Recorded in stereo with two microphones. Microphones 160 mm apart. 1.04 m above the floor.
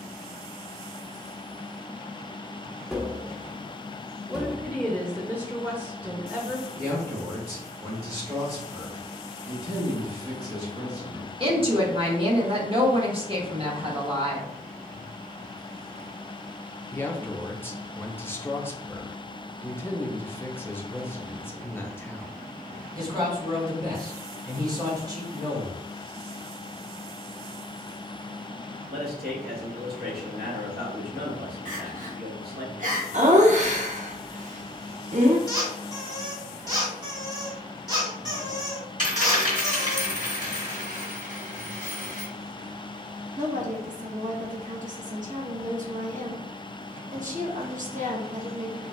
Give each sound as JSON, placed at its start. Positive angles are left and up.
{"t": 2.9, "sound": "tapping", "side_deg": -5, "distance_m": 0.6}
{"t": 4.3, "sound": "a woman speaking", "side_deg": -10, "distance_m": 0.7}
{"t": 6.8, "sound": "a man speaking", "side_deg": -35, "distance_m": 1.5}
{"t": 11.4, "sound": "a woman speaking", "side_deg": -35, "distance_m": 1.2}
{"t": 16.9, "sound": "a man speaking", "side_deg": 15, "distance_m": 0.7}
{"t": 22.9, "sound": "a man speaking", "side_deg": -25, "distance_m": 2.0}
{"t": 28.9, "sound": "a man speaking", "side_deg": -80, "distance_m": 1.5}
{"t": 31.6, "sound": "crying", "side_deg": -55, "distance_m": 1.1}
{"t": 33.1, "sound": "laughter", "side_deg": -50, "distance_m": 0.6}
{"t": 35.5, "sound": "a squeak", "side_deg": -25, "distance_m": 1.4}
{"t": 39.0, "sound": "a dropped coin", "side_deg": -60, "distance_m": 1.9}
{"t": 43.4, "sound": "a woman speaking", "side_deg": -55, "distance_m": 1.2}